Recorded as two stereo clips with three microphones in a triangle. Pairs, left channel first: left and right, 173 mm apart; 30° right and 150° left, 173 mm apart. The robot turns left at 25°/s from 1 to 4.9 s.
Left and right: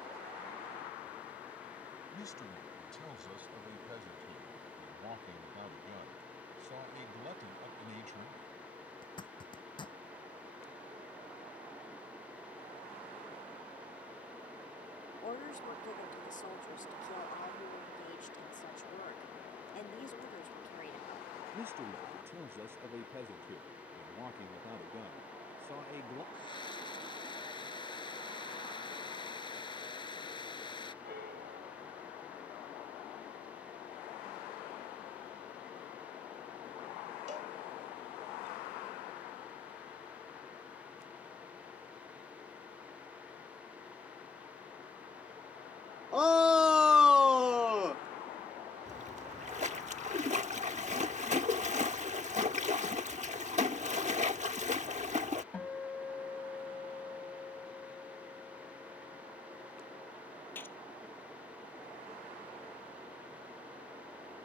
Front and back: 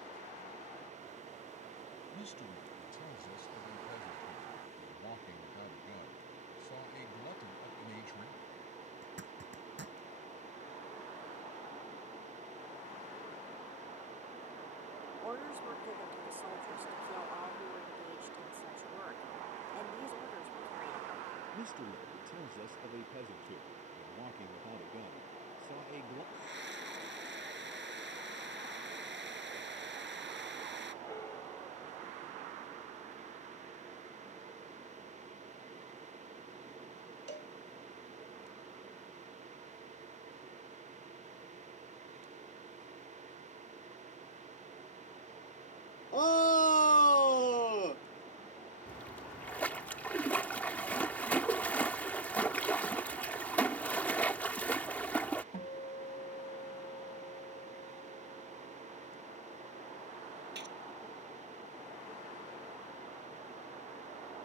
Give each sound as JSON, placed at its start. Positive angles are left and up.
{"t": 2.1, "sound": "a man speaking", "azimuth_deg": 25}
{"t": 9.0, "sound": "a zipper", "azimuth_deg": 155}
{"t": 15.2, "sound": "a woman speaking", "azimuth_deg": 75}
{"t": 21.5, "sound": "a man speaking", "azimuth_deg": -165}
{"t": 26.3, "sound": "a scream", "azimuth_deg": 155}
{"t": 31.0, "sound": "a piano", "azimuth_deg": -100}
{"t": 37.3, "sound": "a cowbell", "azimuth_deg": -40}
{"t": 46.1, "sound": "a shout", "azimuth_deg": -5}
{"t": 48.9, "sound": "a splash", "azimuth_deg": -110}
{"t": 55.5, "sound": "a guitar", "azimuth_deg": 5}
{"t": 60.5, "sound": "a gunshot", "azimuth_deg": 170}